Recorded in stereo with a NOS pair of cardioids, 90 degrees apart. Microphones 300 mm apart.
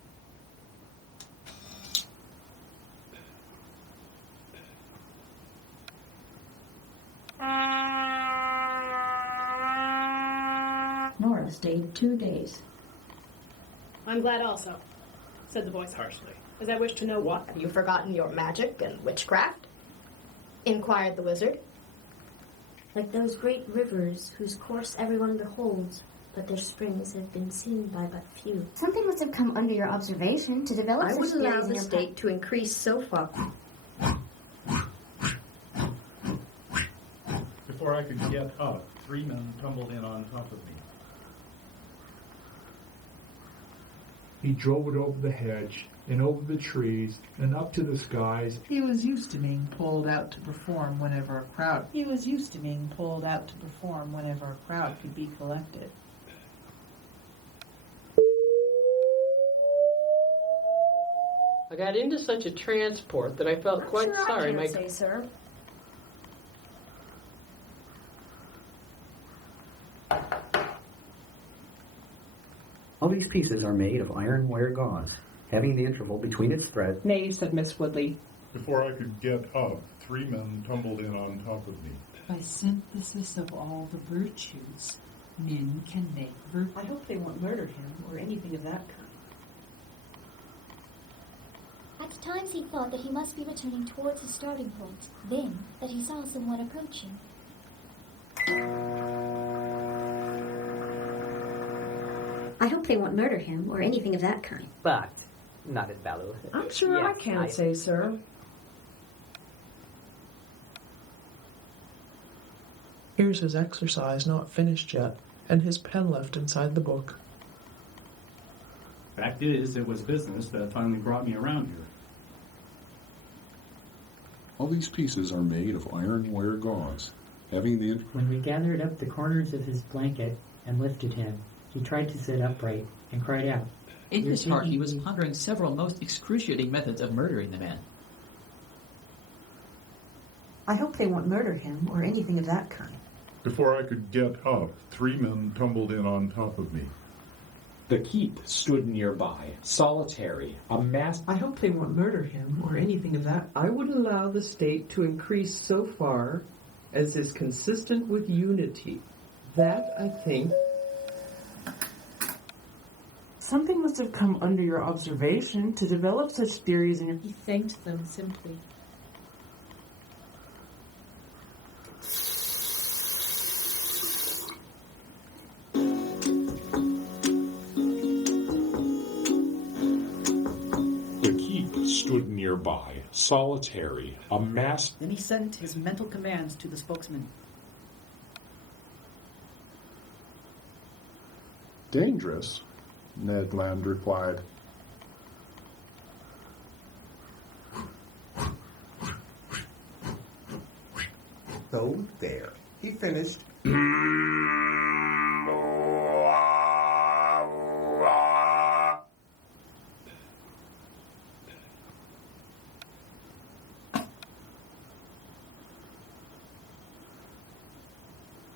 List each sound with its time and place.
1.2 s a camera shutter: 65° left, 1.1 m
7.4 s a trumpet: 5° right, 1.0 m
11.2 s a woman speaking: 60° left, 1.1 m
14.1 s a woman speaking: 25° left, 0.7 m
17.5 s a woman speaking: 60° left, 0.9 m
22.9 s a woman speaking: 60° left, 0.8 m
28.8 s a woman speaking: 10° left, 1.0 m
31.0 s a woman speaking: 45° left, 0.8 m
33.3 s a whoosh: 60° left, 1.1 m
37.7 s a man speaking: 50° left, 0.9 m
44.4 s a man speaking: 15° right, 1.0 m
48.7 s a woman speaking: 65° left, 1.1 m
51.9 s a woman speaking: 20° right, 0.8 m
58.2 s an explosion: 65° right, 0.5 m
61.7 s a woman speaking: 5° left, 0.8 m
63.8 s a woman speaking: 60° left, 0.6 m
70.1 s knocking: 50° left, 0.7 m
73.0 s a man speaking: 5° right, 0.8 m
77.0 s a woman speaking: 5° left, 0.6 m
78.5 s a man speaking: 30° left, 0.8 m
82.3 s a woman speaking: 70° left, 1.1 m
86.8 s a woman speaking: 20° left, 0.8 m
92.0 s a woman speaking: 15° right, 0.7 m
98.4 s a microwave: 45° left, 0.6 m
102.6 s a woman speaking: 35° left, 0.7 m
104.8 s a man speaking: 5° right, 0.7 m
106.5 s a woman speaking: 60° left, 0.7 m
113.2 s a woman speaking: 70° right, 0.6 m
119.2 s a man speaking: 65° left, 1.1 m
124.6 s a man speaking: 20° left, 0.5 m
128.1 s a man speaking: 10° left, 0.6 m
134.1 s a man speaking: 65° left, 0.6 m
140.7 s a woman speaking: 10° right, 0.8 m
143.4 s a man speaking: 40° right, 0.5 m
147.9 s a man speaking: 40° left, 0.6 m
151.3 s a woman speaking: 50° left, 0.8 m
153.6 s a woman speaking: 25° right, 0.5 m
159.6 s a chime: 45° right, 0.7 m
163.4 s a woman speaking: 10° right, 0.9 m
167.2 s a woman speaking: 35° left, 0.7 m
171.8 s a running tap: 10° left, 0.8 m
175.7 s a piano: 45° left, 0.7 m
181.2 s a man speaking: 25° left, 0.6 m
185.0 s a man speaking: 45° left, 0.6 m
191.9 s a man speaking: 15° left, 0.5 m
197.7 s a whoosh: 50° left, 0.8 m
201.7 s a man speaking: 10° left, 0.9 m
203.7 s singing: 40° left, 0.7 m
213.9 s a splash: 70° left, 0.6 m